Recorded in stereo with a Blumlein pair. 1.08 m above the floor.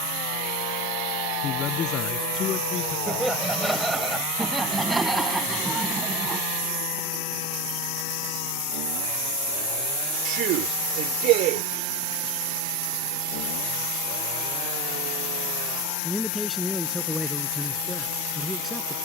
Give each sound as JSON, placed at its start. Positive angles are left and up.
{"t": 1.4, "sound": "a man speaking", "azimuth_deg": 30}
{"t": 3.1, "sound": "laughter", "azimuth_deg": -5}
{"t": 4.4, "sound": "laughter", "azimuth_deg": -10}
{"t": 10.2, "sound": "a man speaking", "azimuth_deg": -40}
{"t": 16.0, "sound": "a man speaking", "azimuth_deg": 5}